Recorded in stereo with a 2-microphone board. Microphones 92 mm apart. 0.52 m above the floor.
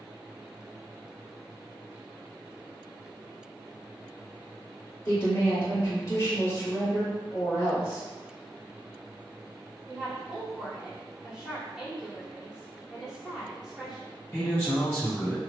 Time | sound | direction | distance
5.0 | a woman speaking | 50° left (ahead or behind) | 2.0 m
9.9 | a woman speaking | 10° right (ahead or behind) | 1.6 m
14.3 | a man speaking | 30° left (ahead or behind) | 0.8 m